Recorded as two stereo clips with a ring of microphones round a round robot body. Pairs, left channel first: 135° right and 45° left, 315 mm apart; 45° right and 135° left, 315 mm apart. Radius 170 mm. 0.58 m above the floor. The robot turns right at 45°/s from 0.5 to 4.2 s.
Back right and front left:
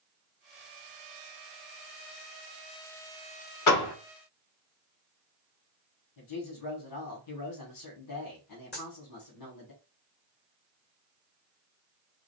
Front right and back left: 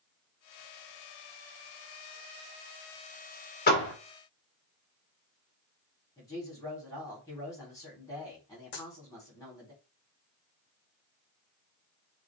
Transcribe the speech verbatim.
If Jesus rose at all, he rose on a certain day, and the apostles must have known the day.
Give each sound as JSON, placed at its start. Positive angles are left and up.
{"t": 3.7, "sound": "a door slam", "azimuth_deg": -110, "distance_m": 1.4}
{"t": 6.2, "sound": "a woman speaking", "azimuth_deg": -125, "distance_m": 2.0}
{"t": 8.7, "sound": "a dropped coin", "azimuth_deg": -75, "distance_m": 1.6}